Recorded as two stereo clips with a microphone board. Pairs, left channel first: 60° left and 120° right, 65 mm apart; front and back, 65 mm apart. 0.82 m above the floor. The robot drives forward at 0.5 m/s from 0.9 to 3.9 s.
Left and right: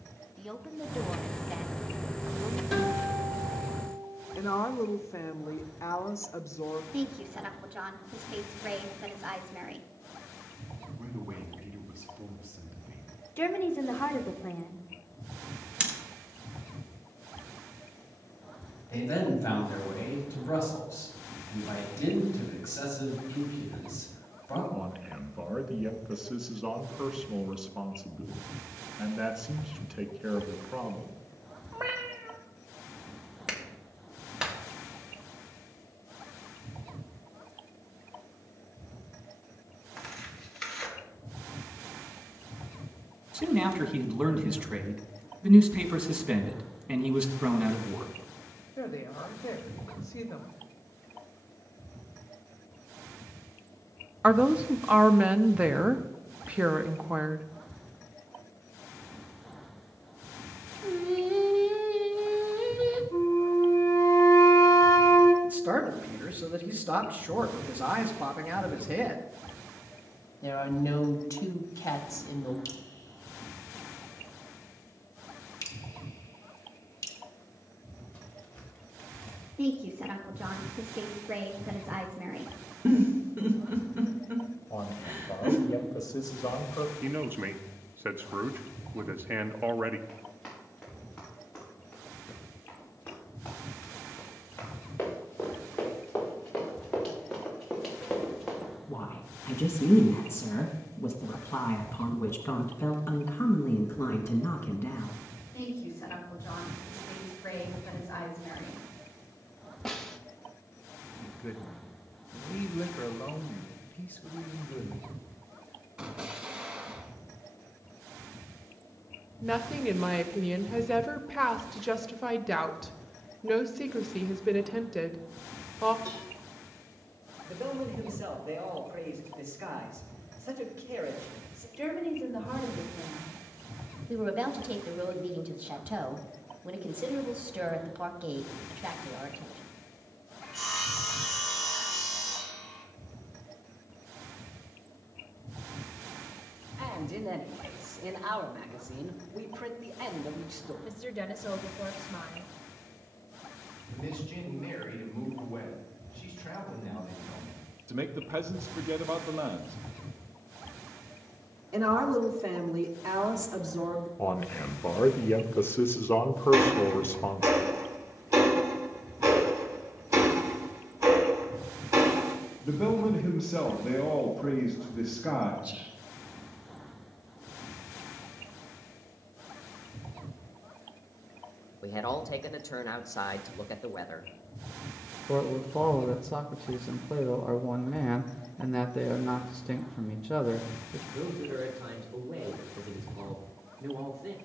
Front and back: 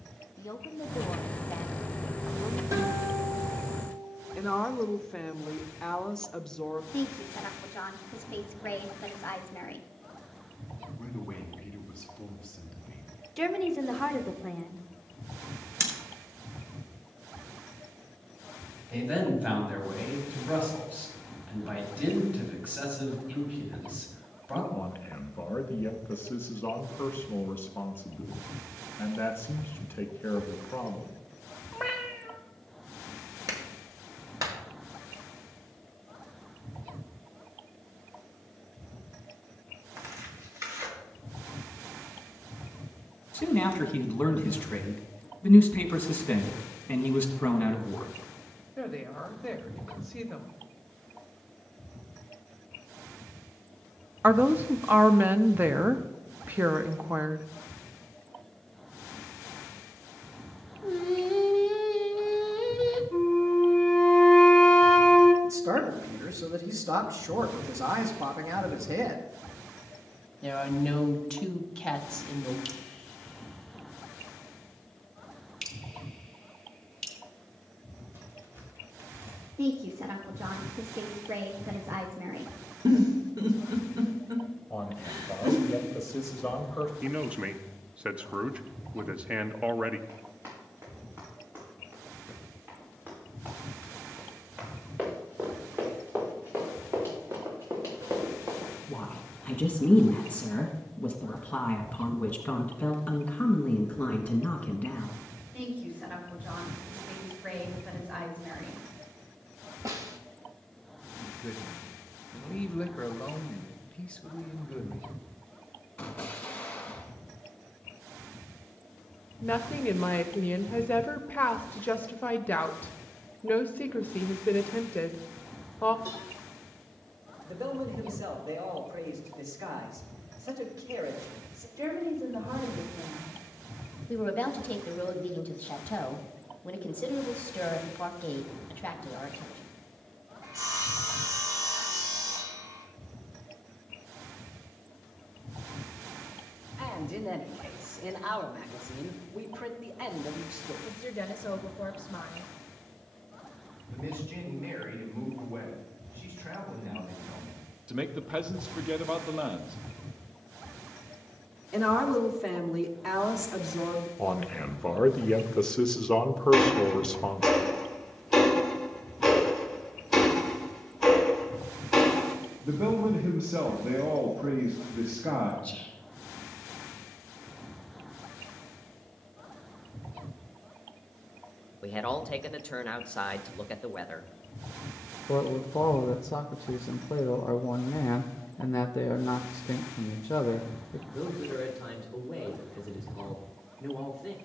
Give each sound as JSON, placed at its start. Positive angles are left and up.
{"t": 0.4, "sound": "a woman speaking", "azimuth_deg": -20, "distance_m": 1.0}
{"t": 2.7, "sound": "a guitar", "azimuth_deg": 145, "distance_m": 4.5}
{"t": 4.3, "sound": "a woman speaking", "azimuth_deg": 75, "distance_m": 0.5}
{"t": 6.9, "sound": "a woman speaking", "azimuth_deg": -55, "distance_m": 1.0}
{"t": 11.0, "sound": "a man speaking", "azimuth_deg": -80, "distance_m": 2.5}
{"t": 13.4, "sound": "a woman speaking", "azimuth_deg": 90, "distance_m": 0.8}
{"t": 15.8, "sound": "scissors", "azimuth_deg": 175, "distance_m": 1.3}
{"t": 18.9, "sound": "a man speaking", "azimuth_deg": 110, "distance_m": 5.0}
{"t": 24.7, "sound": "a man speaking", "azimuth_deg": -45, "distance_m": 1.1}
{"t": 31.7, "sound": "a cat meowing", "azimuth_deg": -85, "distance_m": 1.7}
{"t": 33.5, "sound": "a clap", "azimuth_deg": 165, "distance_m": 1.5}
{"t": 40.0, "sound": "tearing paper", "azimuth_deg": 145, "distance_m": 2.0}
{"t": 43.3, "sound": "a man speaking", "azimuth_deg": -55, "distance_m": 1.3}
{"t": 48.8, "sound": "a woman speaking", "azimuth_deg": 90, "distance_m": 1.2}
{"t": 54.2, "sound": "a woman speaking", "azimuth_deg": -165, "distance_m": 0.5}
{"t": 60.8, "sound": "singing", "azimuth_deg": -85, "distance_m": 0.9}
{"t": 63.1, "sound": "a flute", "azimuth_deg": 85, "distance_m": 1.7}
{"t": 65.4, "sound": "a man speaking", "azimuth_deg": -175, "distance_m": 1.1}
{"t": 70.4, "sound": "a woman speaking", "azimuth_deg": 80, "distance_m": 1.3}
{"t": 72.7, "sound": "dripping", "azimuth_deg": 85, "distance_m": 1.3}
{"t": 78.1, "sound": "a crack", "azimuth_deg": 130, "distance_m": 3.5}
{"t": 79.6, "sound": "a woman speaking", "azimuth_deg": -165, "distance_m": 0.9}
{"t": 82.8, "sound": "a giggle", "azimuth_deg": -175, "distance_m": 1.4}
{"t": 84.7, "sound": "a man speaking", "azimuth_deg": 85, "distance_m": 1.0}
{"t": 87.0, "sound": "a man speaking", "azimuth_deg": -120, "distance_m": 0.6}
{"t": 90.1, "sound": "running footsteps", "azimuth_deg": 140, "distance_m": 6.0}
{"t": 95.0, "sound": "running footsteps", "azimuth_deg": 120, "distance_m": 5.0}
{"t": 98.9, "sound": "a woman speaking", "azimuth_deg": 55, "distance_m": 1.1}
{"t": 105.5, "sound": "a woman speaking", "azimuth_deg": 115, "distance_m": 5.5}
{"t": 109.8, "sound": "a snare drum", "azimuth_deg": 145, "distance_m": 1.0}
{"t": 111.2, "sound": "a man speaking", "azimuth_deg": 50, "distance_m": 0.8}
{"t": 116.0, "sound": "an explosion", "azimuth_deg": -60, "distance_m": 1.5}
{"t": 119.4, "sound": "a woman speaking", "azimuth_deg": -30, "distance_m": 0.7}
{"t": 126.0, "sound": "a cowbell", "azimuth_deg": -145, "distance_m": 3.5}
{"t": 127.4, "sound": "a man speaking", "azimuth_deg": -155, "distance_m": 2.5}
{"t": 131.8, "sound": "a woman speaking", "azimuth_deg": 155, "distance_m": 3.5}
{"t": 134.1, "sound": "a woman speaking", "azimuth_deg": -60, "distance_m": 1.1}
{"t": 140.4, "sound": "sawing", "azimuth_deg": 150, "distance_m": 2.5}
{"t": 146.8, "sound": "a man speaking", "azimuth_deg": -110, "distance_m": 1.6}
{"t": 150.8, "sound": "a woman speaking", "azimuth_deg": -35, "distance_m": 0.7}
{"t": 153.9, "sound": "a man speaking", "azimuth_deg": 130, "distance_m": 5.5}
{"t": 157.9, "sound": "a man speaking", "azimuth_deg": -110, "distance_m": 0.7}
{"t": 161.7, "sound": "a woman speaking", "azimuth_deg": -95, "distance_m": 1.2}
{"t": 164.2, "sound": "a man speaking", "azimuth_deg": 70, "distance_m": 0.6}
{"t": 166.5, "sound": "ticking", "azimuth_deg": -85, "distance_m": 1.0}
{"t": 172.6, "sound": "a man speaking", "azimuth_deg": 145, "distance_m": 1.3}
{"t": 175.6, "sound": "whispering", "azimuth_deg": -60, "distance_m": 1.3}
{"t": 181.8, "sound": "a man speaking", "azimuth_deg": 70, "distance_m": 0.6}
{"t": 185.3, "sound": "a man speaking", "azimuth_deg": -30, "distance_m": 0.5}
{"t": 191.1, "sound": "a man speaking", "azimuth_deg": -90, "distance_m": 1.6}